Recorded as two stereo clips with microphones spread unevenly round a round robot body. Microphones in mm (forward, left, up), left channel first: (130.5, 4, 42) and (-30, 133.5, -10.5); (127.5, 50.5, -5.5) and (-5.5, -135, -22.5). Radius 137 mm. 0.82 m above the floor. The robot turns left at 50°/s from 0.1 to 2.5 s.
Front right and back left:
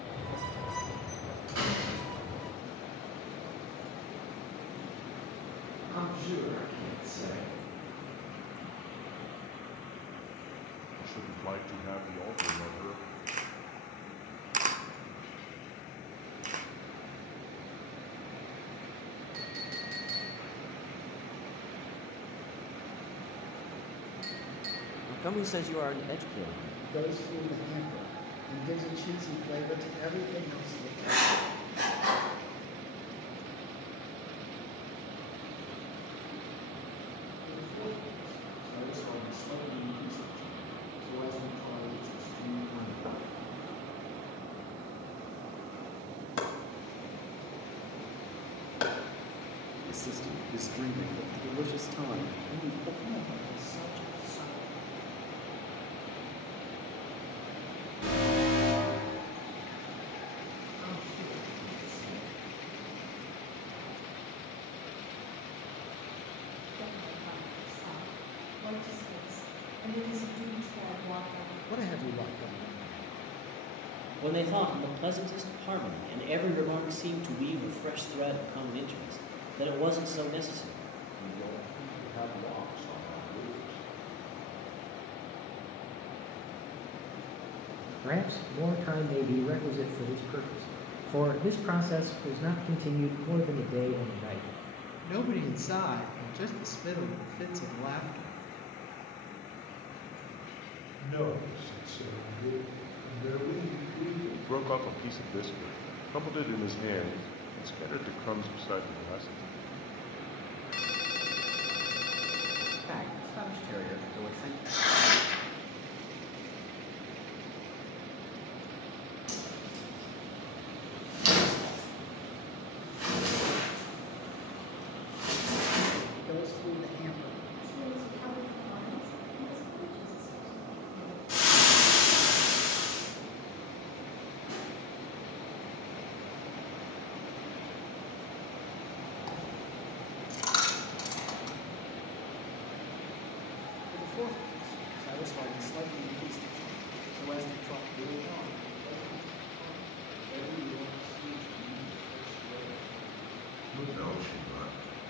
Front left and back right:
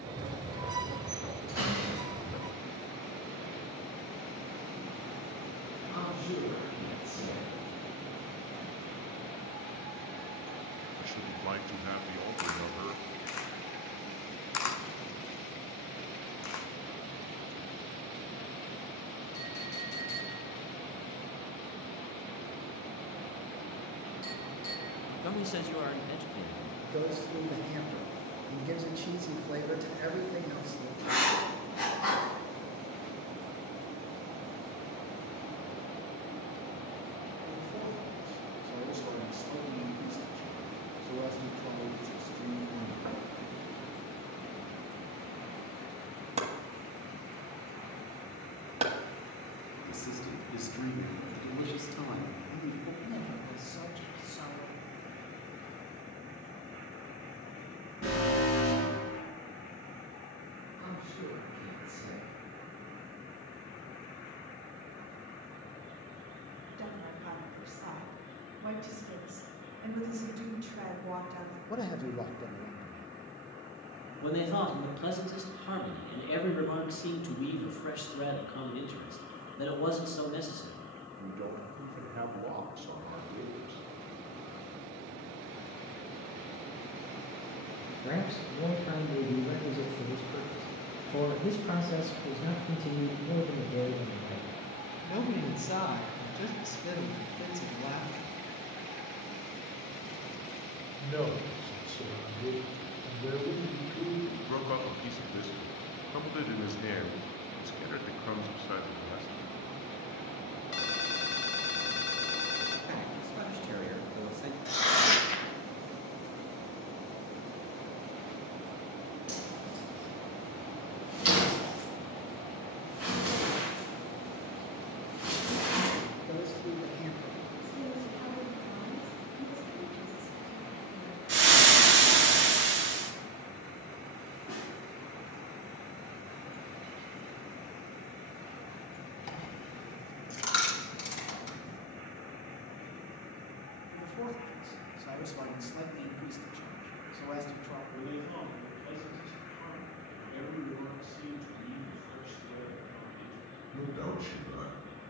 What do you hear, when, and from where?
1.5 s a door slam: 160° left, 3.5 m; by 2.1 s 130° left, 3.5 m
5.9 s a woman speaking: 100° left, 2 m
11.0 s a man speaking: 120° right, 0.6 m
12.4 s a camera shutter: 85° left, 0.6 m
19.3 s a clink: 170° left, 2.0 m
25.1 s a man speaking: 45° left, 0.6 m
26.8 s a man speaking: 125° right, 1.0 m
31.0 s writing: 105° left, 5 m
37.5 s a man speaking: 65° right, 1.3 m
43.0 s knocking: 155° right, 1.0 m
46.4 s chopping: 65° right, 1.4 m
49.8 s a man speaking: 75° left, 1.3 m
53.0 s a woman speaking: 25° left, 1.4 m
58.0 s an alarm: 120° left, 5 m
60.8 s a woman speaking: 115° left, 4.5 m
66.8 s a woman speaking: 170° right, 1.2 m
71.7 s a man speaking: 10° right, 0.8 m
74.2 s a man speaking: 100° left, 1.2 m
81.2 s a man speaking: 100° right, 1.3 m
88.0 s a man speaking: 95° left, 0.7 m
95.0 s a woman speaking: 5° left, 1.2 m
101.0 s a man speaking: 30° right, 1.9 m
104.2 s a man speaking: 35° left, 0.8 m
110.7 s a ringtone: 15° left, 0.8 m
112.9 s a man speaking: 155° right, 0.9 m
114.7 s tearing paper: 5° right, 2.5 m
119.3 s a whoosh: 150° left, 2.5 m
126.2 s a man speaking: 5° left, 1.6 m
127.5 s a woman speaking: 110° left, 5 m
131.3 s frying: 90° right, 1.0 m
134.5 s a snare drum: 140° left, 4.5 m
139.3 s a dropped coin: 25° left, 1.5 m
143.9 s a man speaking: 45° left, 1.3 m
147.9 s a man speaking: 105° left, 3 m
153.7 s a man speaking: 135° left, 3.5 m